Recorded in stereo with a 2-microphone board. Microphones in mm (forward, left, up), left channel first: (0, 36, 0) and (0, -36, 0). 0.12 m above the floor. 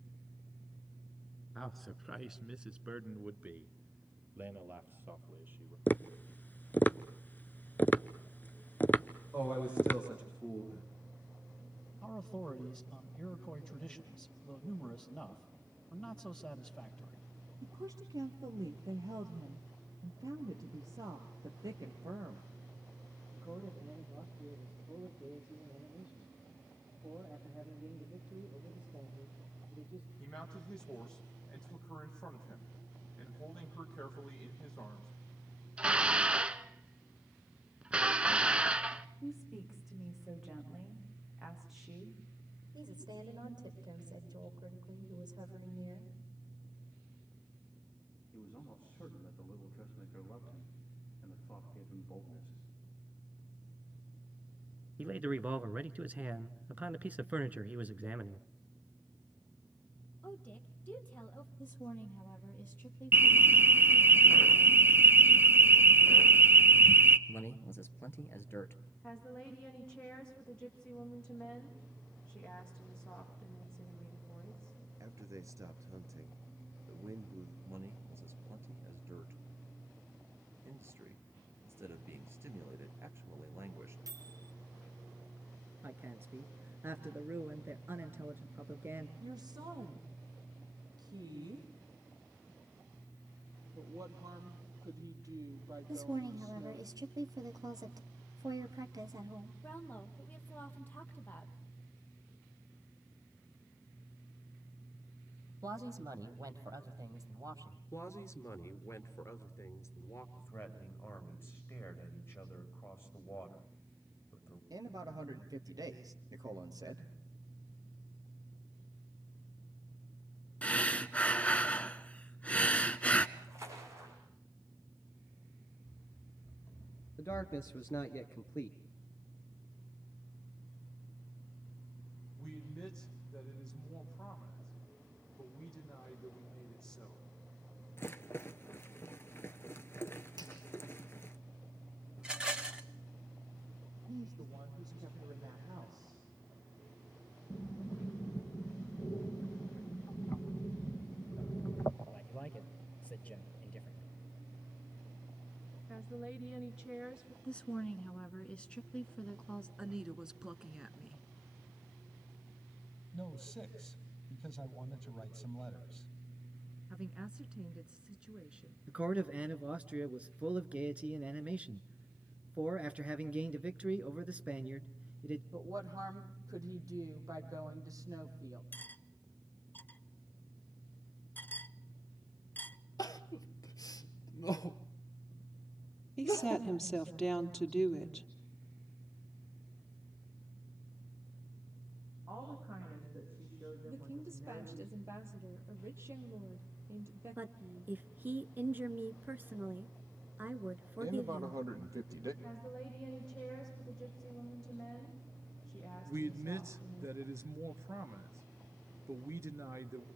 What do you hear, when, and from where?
1.6 s a man speaking: 5° left (ahead or behind), 1.4 m; by 5.8 s 30° right (ahead or behind), 3 m
5.9 s tapping: 25° left (ahead or behind), 0.6 m
9.3 s a man speaking: 15° right (ahead or behind), 8 m
12.0 s a man speaking: 15° left (ahead or behind), 3 m
17.6 s a woman speaking: 60° right (ahead or behind), 2.5 m
23.3 s a man speaking: 20° right (ahead or behind), 4 m
30.2 s a man speaking: 10° left (ahead or behind), 7 m
35.8 s dishes clattering: 15° right (ahead or behind), 1.0 m
39.2 s a woman speaking: 5° right (ahead or behind), 8 m
42.7 s a woman speaking: 80° right, 8.5 m
48.3 s a man speaking: 15° left (ahead or behind), 7 m
55.0 s a man speaking: 25° right (ahead or behind), 1.1 m
60.2 s a woman speaking: 25° left (ahead or behind), 3.5 m
61.6 s a woman speaking: 25° left (ahead or behind), 4 m
63.1 s an alarm: 30° right (ahead or behind), 0.9 m
67.3 s a man speaking: 35° left (ahead or behind), 1.8 m
69.0 s a woman speaking: 15° left (ahead or behind), 8.5 m
75.0 s a man speaking: 50° right (ahead or behind), 1.7 m
77.6 s a man speaking: 35° right (ahead or behind), 2.5 m
84.1 s a microwave: 55° right (ahead or behind), 1.7 m
85.8 s a woman speaking: 30° right (ahead or behind), 1.6 m
89.2 s a woman speaking: 75° right (ahead or behind), 6.5 m
93.8 s a woman speaking: 60° right (ahead or behind), 3.5 m
95.9 s a woman speaking: 60° right (ahead or behind), 2.5 m
99.6 s a woman speaking: 25° left (ahead or behind), 3.5 m
105.6 s a woman speaking: 55° right (ahead or behind), 4 m
107.9 s a woman speaking: 40° left (ahead or behind), 2 m
110.4 s a man speaking: 30° left (ahead or behind), 7.5 m
114.7 s a man speaking: 60° right (ahead or behind), 3.5 m
120.6 s breathing: 20° left (ahead or behind), 1.1 m
123.4 s a splash: 40° right (ahead or behind), 8.5 m
125.8 s running footsteps: 30° left (ahead or behind), 8.5 m; by 128.2 s 20° left (ahead or behind), 6.5 m
127.2 s a man speaking: 35° left (ahead or behind), 1.6 m
132.4 s a man speaking: 10° left (ahead or behind), 7 m
138.0 s a rattle: 35° left (ahead or behind), 1.1 m
140.4 s a finger snap: 80° right, 5.5 m
142.2 s a rattle: 10° right (ahead or behind), 1.9 m
144.1 s a man speaking: 65° right (ahead or behind), 5.5 m
147.5 s breathing: 35° left (ahead or behind), 1.6 m
152.0 s a man speaking: 15° left (ahead or behind), 3 m
155.9 s a woman speaking: 10° right (ahead or behind), 2 m
157.4 s a woman speaking: 15° left (ahead or behind), 1.1 m
159.8 s a woman speaking: 10° right (ahead or behind), 1.2 m
163.1 s a man speaking: 5° left (ahead or behind), 3.5 m
166.9 s a woman speaking: 15° right (ahead or behind), 1.1 m
168.9 s a man speaking: 20° right (ahead or behind), 1.3 m
175.5 s a woman speaking: 55° right (ahead or behind), 4.5 m
178.7 s cutlery clinking: 30° left (ahead or behind), 0.7 m
183.0 s crying: 60° left (ahead or behind), 1.2 m
186.2 s a woman speaking: 5° left (ahead or behind), 3 m
192.3 s a woman speaking: 30° right (ahead or behind), 7.5 m
193.8 s a woman speaking: 35° right (ahead or behind), 4 m
197.4 s a woman speaking: 30° right (ahead or behind), 1.2 m
201.0 s a man speaking: 55° right (ahead or behind), 3.5 m
202.4 s a woman speaking: 5° left (ahead or behind), 7.5 m
206.1 s a man speaking: 40° right (ahead or behind), 1.9 m